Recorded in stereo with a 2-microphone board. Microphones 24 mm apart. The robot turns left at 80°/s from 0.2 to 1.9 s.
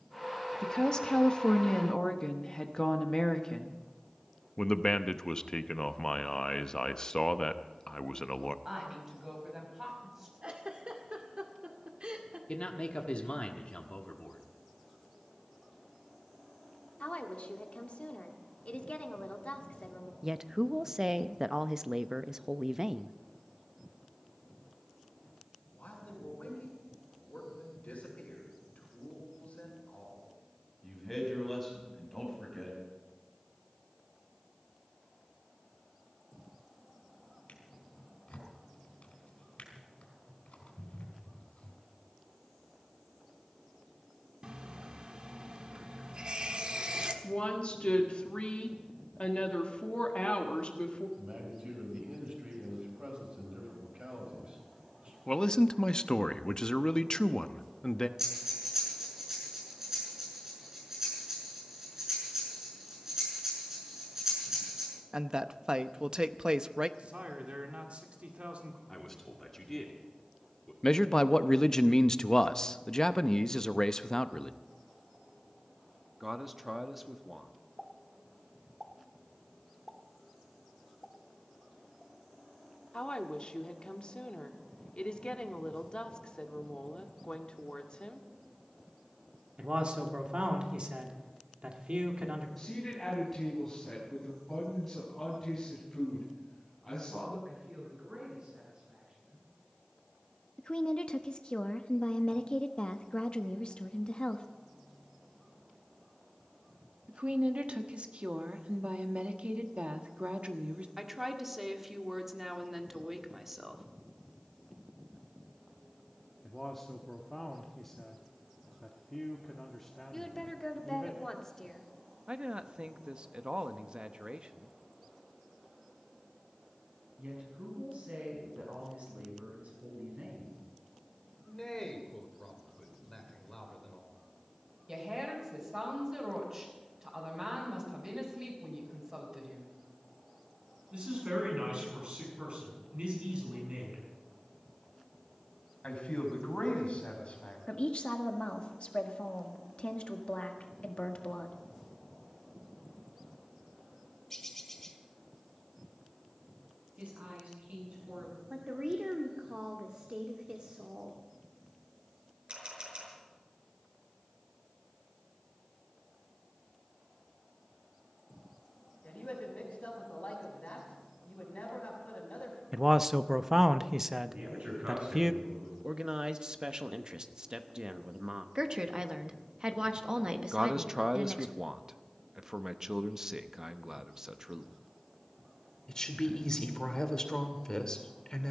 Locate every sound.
0.6 s a woman speaking: 145° left, 1.3 m; by 3.8 s 45° left, 1.3 m
4.6 s a man speaking: 30° left (ahead or behind), 0.7 m
8.7 s a woman speaking: 20° right (ahead or behind), 5.5 m
10.4 s a giggle: 50° right (ahead or behind), 2 m
12.5 s a man speaking: 55° left (ahead or behind), 1.2 m
17.0 s a woman speaking: 70° left (ahead or behind), 1.6 m
20.2 s a woman speaking: 20° right (ahead or behind), 0.5 m
25.8 s a man speaking: 80° left, 7 m
30.8 s a man speaking: 10° left (ahead or behind), 6 m
37.5 s a drawer: 70° left (ahead or behind), 4 m
44.4 s a running tap: 45° right (ahead or behind), 1.4 m
47.2 s a woman speaking: 55° left (ahead or behind), 1.6 m
51.2 s a man speaking: 60° right (ahead or behind), 5 m
55.3 s a man speaking: 35° left (ahead or behind), 0.7 m
58.2 s breathing: 20° right (ahead or behind), 7.5 m
65.1 s a woman speaking: 35° right (ahead or behind), 0.6 m
67.0 s a man speaking: 65° right (ahead or behind), 1.7 m
68.9 s a man speaking: 20° left (ahead or behind), 2.5 m
70.8 s a man speaking: 30° left (ahead or behind), 0.6 m
76.2 s a man speaking: 5° right (ahead or behind), 0.9 m
77.8 s a pop: 10° left (ahead or behind), 1.4 m
82.9 s a woman speaking: 45° left (ahead or behind), 1.3 m
89.6 s a man speaking: 50° right (ahead or behind), 2.5 m
92.6 s a man speaking: 10° left (ahead or behind), 5 m
97.5 s a man speaking: 40° right (ahead or behind), 8.5 m
100.6 s a woman speaking: 45° left (ahead or behind), 0.7 m
107.1 s a woman speaking: 60° right (ahead or behind), 1.4 m
111.0 s a woman speaking: 10° right (ahead or behind), 1.8 m
116.4 s a man speaking: 10° left (ahead or behind), 1.2 m
120.1 s a woman speaking: 20° left (ahead or behind), 2.0 m
122.3 s a man speaking: 45° right (ahead or behind), 0.8 m
127.2 s a woman speaking: 80° right, 5.5 m
131.4 s a man speaking: 15° left (ahead or behind), 2.5 m
134.9 s a woman speaking: 30° right (ahead or behind), 4 m
140.9 s a man speaking: 50° right (ahead or behind), 7.5 m
145.8 s a man speaking: 60° left (ahead or behind), 5 m
147.7 s a woman speaking: 55° left (ahead or behind), 1.6 m
154.3 s a bird: 15° left (ahead or behind), 2.0 m
157.0 s a woman speaking: 80° right, 8.5 m
158.5 s a woman speaking: 50° right (ahead or behind), 1.6 m
162.5 s a camera shutter: 55° right (ahead or behind), 6 m
169.0 s a man speaking: 80° left, 5 m
172.7 s a man speaking: 20° right (ahead or behind), 0.6 m
174.3 s a man speaking: 75° right (ahead or behind), 10 m
175.8 s a man speaking: 35° right (ahead or behind), 0.9 m
178.6 s a woman speaking: 35° right (ahead or behind), 1.1 m
180.5 s a man speaking: 25° right (ahead or behind), 0.8 m
185.9 s a woman speaking: 30° left (ahead or behind), 2 m